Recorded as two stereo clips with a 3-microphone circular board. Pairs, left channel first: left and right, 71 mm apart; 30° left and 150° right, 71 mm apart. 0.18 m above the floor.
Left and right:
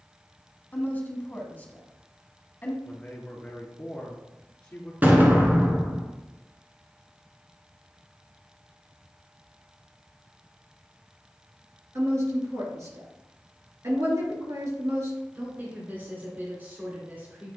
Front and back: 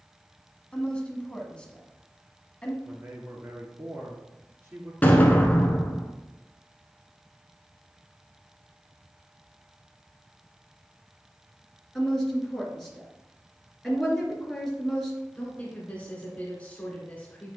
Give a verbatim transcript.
A most important step. And when they were very poor, she would... A most important step. And one that requires the most... Don't think of this as a bit of sordidness creeping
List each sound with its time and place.
0.7 s a woman speaking: 85° left, 1.4 m
2.9 s a man speaking: 160° left, 2 m
5.0 s an explosion: 35° right, 1.3 m
11.9 s a woman speaking: 55° right, 2.5 m
15.3 s a woman speaking: 35° right, 2.5 m